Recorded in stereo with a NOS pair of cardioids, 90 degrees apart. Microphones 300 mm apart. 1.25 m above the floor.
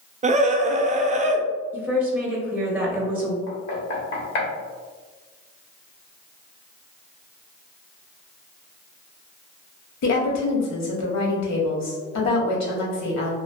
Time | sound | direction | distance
0.2 | a scream | 25° right | 0.5 m
1.7 | a woman speaking | 5° right | 0.7 m
3.5 | knocking | 70° left | 1.1 m
10.0 | a woman speaking | 65° left | 1.1 m